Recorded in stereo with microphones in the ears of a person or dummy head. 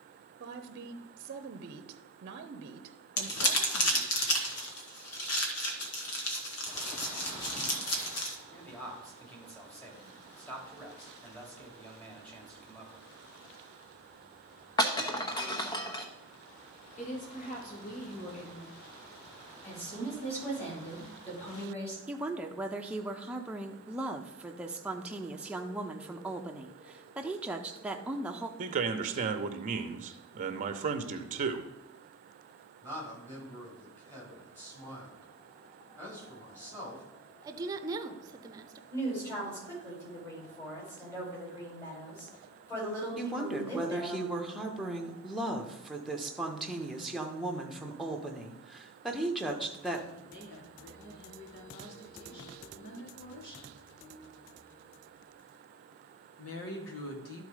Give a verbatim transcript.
five beat, seven beat, nine beat, and twelve beat. Near the ox, the king itself sailed, stopped to rest, and thus gave the young man a chance to come over. It is perhaps we who are ignorant. As soon as this was ended, the pony race... He wondered whether he were harboring love for this spontaneous young woman from Albany, but he judged that on the whole... I think I understand what he means, and my friends do too. Not a member of the cabinet smiled. As for myself... I do not know, said the master. News travels quickly to the green forest and over the green meadows. For the little he wondered whether there. he were harboring love for this spontaneous young woman from Albany, but he judged that... Mary drew a deep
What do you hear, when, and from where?
0.4 s a woman speaking: 50° right (ahead or behind), 0.7 m
3.2 s crumpling: 75° left (ahead or behind), 1.6 m
8.5 s a man speaking: 10° left (ahead or behind), 2.5 m
14.8 s breaking glass: 25° left (ahead or behind), 0.9 m
17.0 s a woman speaking: 45° left (ahead or behind), 2 m
19.6 s a woman speaking: 10° left (ahead or behind), 4 m
22.1 s a woman speaking: 5° right (ahead or behind), 0.8 m
28.6 s a man speaking: 45° right (ahead or behind), 0.9 m
32.8 s a man speaking: 15° left (ahead or behind), 4 m
37.4 s a woman speaking: 20° right (ahead or behind), 0.9 m
38.9 s a woman speaking: 15° left (ahead or behind), 5 m
43.2 s a woman speaking: centre (ahead or behind), 1.2 m
50.1 s a woman speaking: 50° left (ahead or behind), 3 m
56.4 s a woman speaking: 80° left, 1.9 m